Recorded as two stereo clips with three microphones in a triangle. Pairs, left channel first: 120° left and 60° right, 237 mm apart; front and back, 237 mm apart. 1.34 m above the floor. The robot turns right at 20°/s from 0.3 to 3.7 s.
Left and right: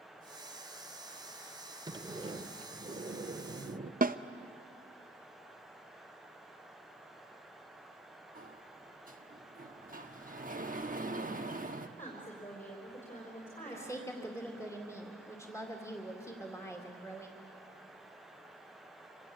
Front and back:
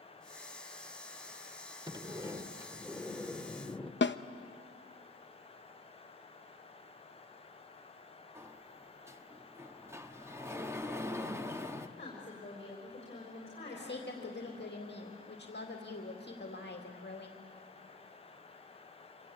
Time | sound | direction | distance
1.9 | a sliding door | 120° right | 1.2 m
4.0 | a snare drum | 15° right | 0.7 m
8.3 | a sliding door | 105° right | 1.1 m
12.0 | a woman speaking | 60° left | 5 m
13.7 | a woman speaking | 40° left | 2.5 m